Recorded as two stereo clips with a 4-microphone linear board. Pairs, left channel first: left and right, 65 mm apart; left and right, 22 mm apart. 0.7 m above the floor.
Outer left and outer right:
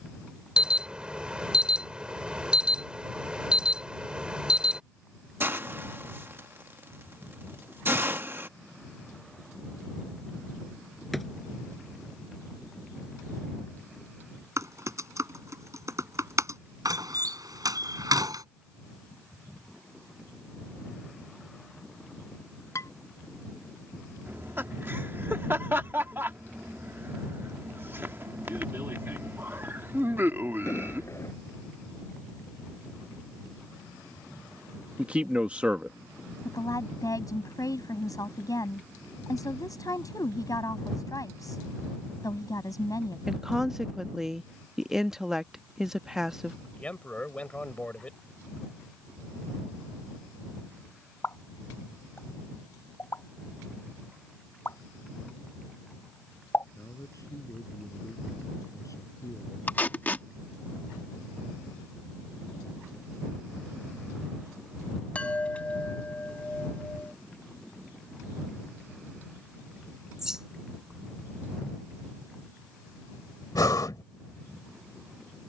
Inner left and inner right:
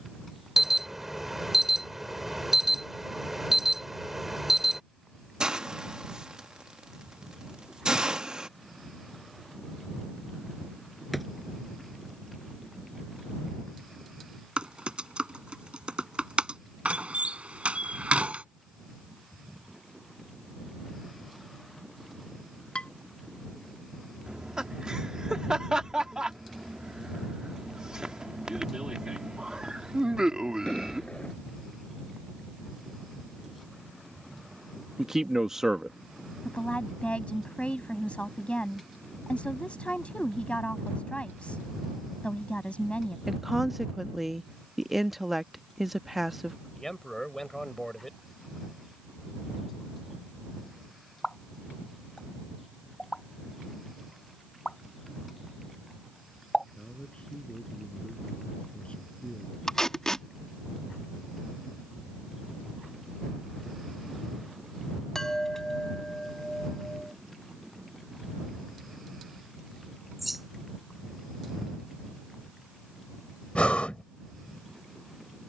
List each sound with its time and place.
0.6 s an alarm: 15° right (ahead or behind)
5.4 s a hiss: 40° right (ahead or behind)
11.1 s a drawer: centre (ahead or behind)
14.6 s typing on a keyboard: 55° right (ahead or behind)
16.9 s a door slam: 85° right
22.8 s dishes clattering: 55° left (ahead or behind)
24.3 s laughter: 40° right (ahead or behind)
30.7 s an explosion: 50° left (ahead or behind)
35.0 s a man speaking: 20° right (ahead or behind)
36.5 s a woman speaking: 70° left (ahead or behind)
43.3 s a woman speaking: 10° right (ahead or behind)
46.8 s a man speaking: 20° left (ahead or behind)
51.2 s a pop: 45° left (ahead or behind)
56.8 s a man speaking: 60° left (ahead or behind)
59.7 s tape being pulled: 30° left (ahead or behind)
65.2 s a chime: 25° left (ahead or behind)
70.2 s a bird: 10° right (ahead or behind)
73.5 s breathing: 80° left